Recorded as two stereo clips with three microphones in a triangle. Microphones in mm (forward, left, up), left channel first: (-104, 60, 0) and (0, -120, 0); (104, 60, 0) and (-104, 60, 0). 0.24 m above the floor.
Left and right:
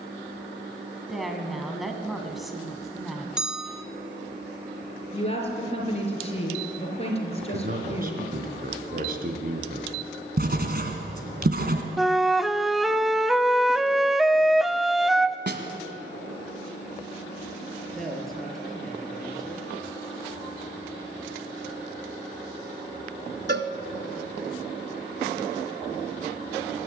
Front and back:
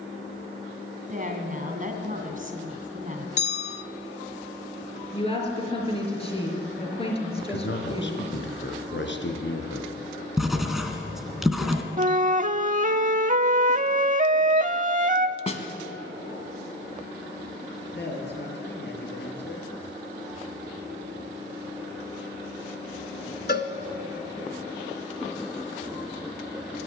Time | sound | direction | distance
1.1 | a woman speaking | 150° right | 2.5 m
3.4 | a bell | 25° left | 0.7 m
5.1 | a woman speaking | 60° left | 5 m
7.4 | a man speaking | 20° right | 3 m
10.4 | writing | 90° right | 2 m
12.0 | a flute | 150° right | 0.5 m
15.5 | a snare drum | 50° right | 1.6 m
17.9 | a man speaking | 30° left | 5 m
23.5 | a cowbell | 35° right | 1.2 m